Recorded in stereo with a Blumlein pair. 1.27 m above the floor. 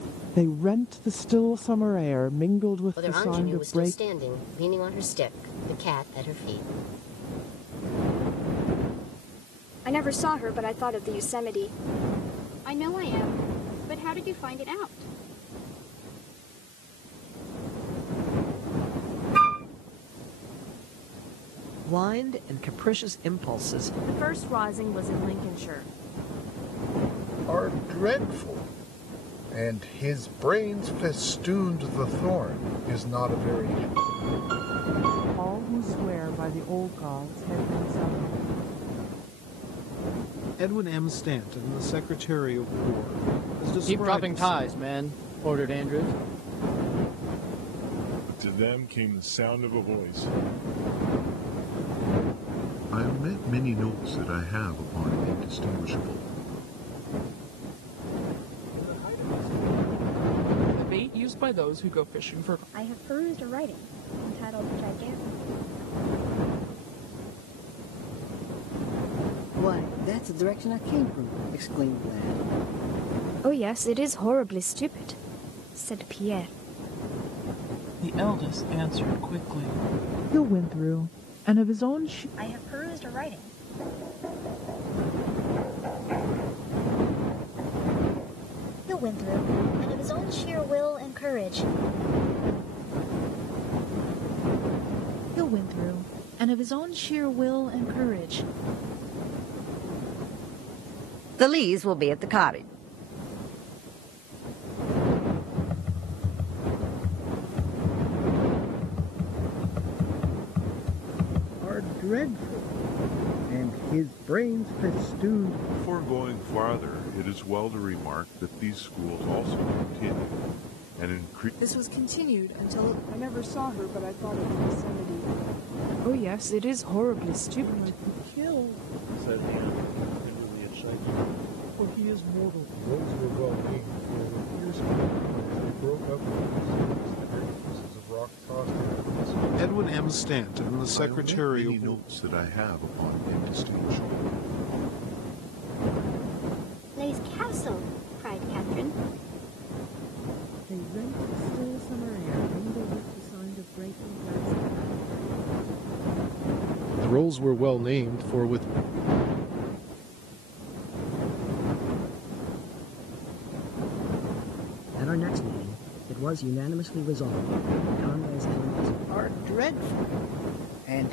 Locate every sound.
0.4 s a woman speaking: 10° left
3.0 s a woman speaking: 55° left
9.8 s a woman speaking: 15° left
12.7 s a woman speaking: 35° left
19.4 s a flute: 10° right
21.9 s a man speaking: 45° right
24.1 s a woman speaking: 45° left
27.5 s a man speaking: 10° left
34.0 s a piano: 40° right
35.4 s a woman speaking: 25° right
40.6 s a man speaking: 40° left
43.9 s a man speaking: 10° right
48.3 s a man speaking: 70° right
52.9 s a man speaking: 5° left
58.8 s a man speaking: 70° left
60.8 s a woman speaking: 60° right
62.7 s a woman speaking: 45° right
69.6 s a man speaking: 50° left
73.4 s a woman speaking: 15° right
78.0 s a woman speaking: 10° left
80.3 s a woman speaking: 10° left
82.4 s a woman speaking: 5° left
83.8 s knocking: straight ahead
88.9 s a woman speaking: 20° left
95.4 s a woman speaking: 40° right
101.4 s a woman speaking: 35° right
105.3 s typing on a keyboard: 15° left
111.6 s a man speaking: 20° left
115.7 s a man speaking: 40° left
121.6 s a woman speaking: 70° left
123.1 s a woman speaking: 10° left
126.0 s a woman speaking: 30° right
127.6 s a man speaking: 65° right
132.8 s a man speaking: 45° right
139.6 s a man speaking: 35° left
141.0 s a man speaking: 65° right
147.0 s a woman speaking: 10° right
150.7 s a woman speaking: 15° right
157.0 s a man speaking: 15° right
165.0 s a man speaking: 25° left
169.1 s a man speaking: 50° left